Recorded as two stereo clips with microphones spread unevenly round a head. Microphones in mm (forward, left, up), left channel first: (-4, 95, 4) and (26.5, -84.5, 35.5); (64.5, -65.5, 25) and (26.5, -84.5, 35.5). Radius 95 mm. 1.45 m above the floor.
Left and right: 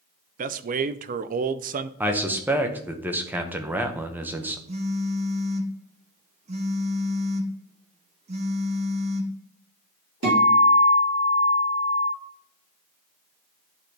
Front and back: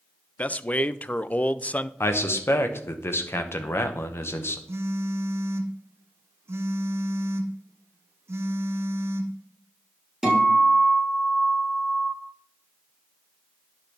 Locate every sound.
0.4 s a man speaking: 35° right, 0.5 m
2.0 s a man speaking: straight ahead, 1.1 m
4.7 s a phone buzzing: 140° right, 0.8 m
10.2 s a guitar: 70° right, 4 m